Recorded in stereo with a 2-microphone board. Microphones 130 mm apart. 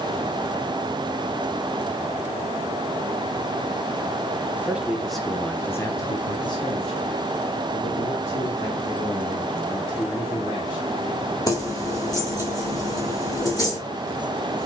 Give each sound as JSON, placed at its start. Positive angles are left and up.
{"t": 4.5, "sound": "a man speaking", "side_deg": -15, "distance_m": 1.0}
{"t": 11.5, "sound": "keys jangling", "side_deg": 30, "distance_m": 1.6}